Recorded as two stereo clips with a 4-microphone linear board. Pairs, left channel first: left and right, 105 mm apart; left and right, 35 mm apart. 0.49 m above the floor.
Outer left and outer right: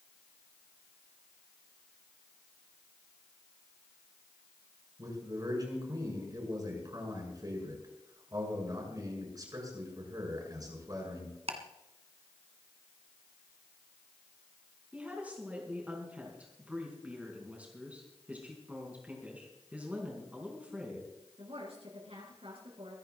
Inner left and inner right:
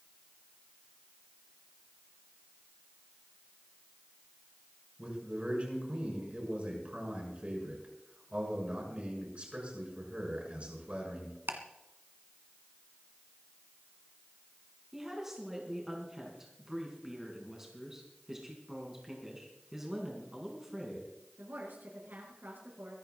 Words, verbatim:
With the Virgin Queen, it was a prime favorite, although not named expressly for her as so flattering. He had a slightly unkempt, brief beard and whiskers, his cheekbones pinkish, his linen a little frayed. The horse took a path across the court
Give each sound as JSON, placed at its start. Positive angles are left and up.
{"t": 5.0, "sound": "a man speaking", "side_deg": -35, "distance_m": 6.5}
{"t": 11.5, "sound": "ticking", "side_deg": -70, "distance_m": 1.7}
{"t": 14.9, "sound": "a woman speaking", "side_deg": -15, "distance_m": 5.0}
{"t": 21.4, "sound": "a woman speaking", "side_deg": -70, "distance_m": 6.5}